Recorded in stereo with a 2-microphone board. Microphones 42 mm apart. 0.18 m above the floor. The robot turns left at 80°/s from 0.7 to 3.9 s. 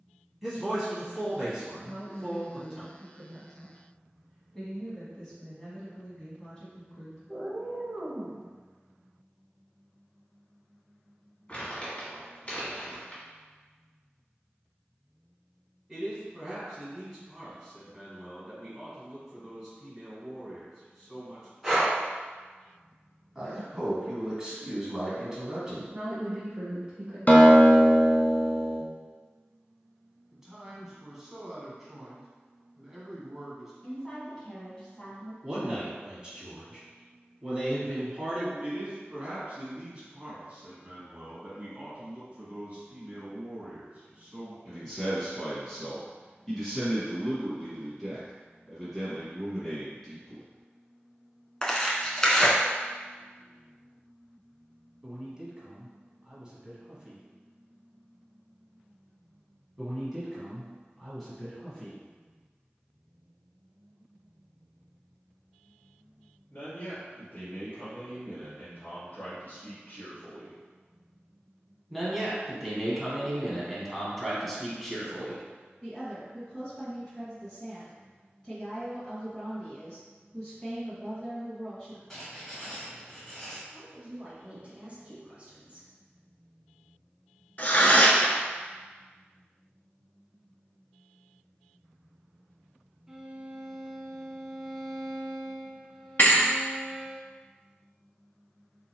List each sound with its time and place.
0.4 s a man speaking: 5° right (ahead or behind), 1.4 m; by 2.9 s centre (ahead or behind), 1.4 m
1.9 s a woman speaking: 25° right (ahead or behind), 1.7 m; by 7.2 s 20° left (ahead or behind), 1.7 m
7.3 s a cat meowing: 30° right (ahead or behind), 1.4 m
11.5 s crumpling: 30° left (ahead or behind), 1.4 m
15.9 s a man speaking: 5° right (ahead or behind), 1.4 m
21.6 s breathing: 5° right (ahead or behind), 1.7 m
23.4 s a man speaking: 15° right (ahead or behind), 1.4 m
25.9 s a woman speaking: 30° right (ahead or behind), 1.5 m
27.3 s a guitar: 35° left (ahead or behind), 0.6 m
30.3 s a man speaking: 10° right (ahead or behind), 1.1 m
33.8 s a woman speaking: 15° left (ahead or behind), 1.0 m
35.4 s a man speaking: 20° right (ahead or behind), 1.4 m
38.6 s a man speaking: 30° right (ahead or behind), 1.8 m
44.6 s a man speaking: 5° left (ahead or behind), 1.4 m
51.6 s tearing paper: 15° left (ahead or behind), 0.7 m
55.0 s a man speaking: 20° right (ahead or behind), 1.0 m
59.8 s a man speaking: 5° left (ahead or behind), 1.2 m
66.5 s a man speaking: 40° left (ahead or behind), 1.5 m
71.9 s a man speaking: centre (ahead or behind), 1.1 m
75.8 s a woman speaking: 15° left (ahead or behind), 1.4 m
82.1 s writing: 15° left (ahead or behind), 1.6 m
83.7 s a woman speaking: 30° right (ahead or behind), 1.5 m
87.6 s tearing paper: 40° left (ahead or behind), 0.5 m
93.1 s a violin: 15° right (ahead or behind), 0.5 m
96.2 s a thud: 55° left (ahead or behind), 1.2 m